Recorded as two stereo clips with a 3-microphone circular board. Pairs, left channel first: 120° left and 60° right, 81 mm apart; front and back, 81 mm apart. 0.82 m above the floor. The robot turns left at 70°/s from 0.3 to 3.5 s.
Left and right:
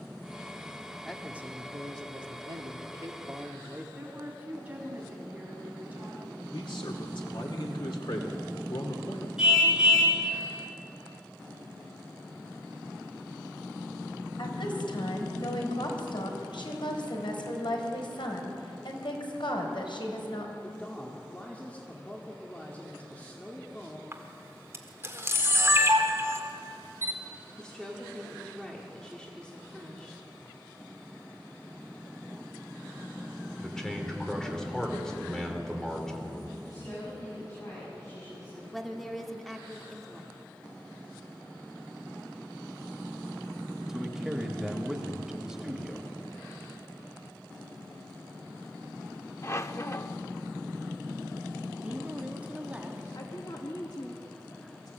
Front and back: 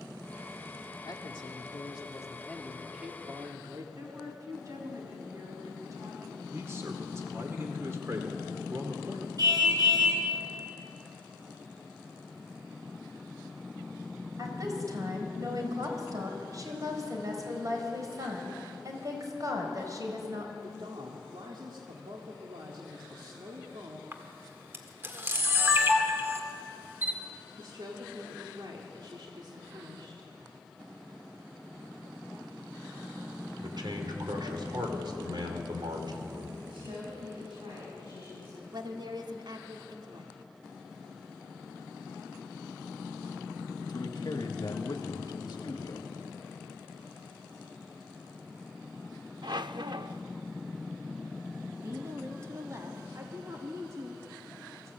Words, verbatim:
Atkinson declares it was the penny that Kate Barnes laid. There were a few gentlemen in here. Each servant sliding into his cradle were on the point of... At this time, knowing Klopstock, she loves him as her lively son, and thanks God that she has not moved on. Rises above the horizon as the snowy foam. He strove to make it right that she should be so punished. The change crushes hardest the man at the margin. Strove to make it right that she should be so whether there is an active intellect. He carried them with him to the studio. Lean a little to the left. I did not mean to.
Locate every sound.
1.1 s a man speaking: 35° left, 2 m; by 3.9 s 135° right, 2 m
4.0 s a woman speaking: 130° right, 5.5 m
6.5 s a man speaking: 125° left, 1.9 m
9.4 s a car horn: 140° right, 5 m
14.4 s a woman speaking: 135° left, 4 m
20.6 s a man speaking: 170° right, 2 m
24.1 s a camera shutter: 120° right, 1.8 m
27.6 s a woman speaking: 160° right, 2 m
33.6 s a man speaking: 155° right, 3 m
36.6 s a woman speaking: 165° left, 7 m
38.7 s a woman speaking: 150° right, 1.8 m
43.9 s a man speaking: 25° left, 1.2 m
49.4 s a squeak: 170° left, 0.6 m
51.8 s a woman speaking: 130° right, 1.7 m
53.1 s a woman speaking: 135° left, 1.5 m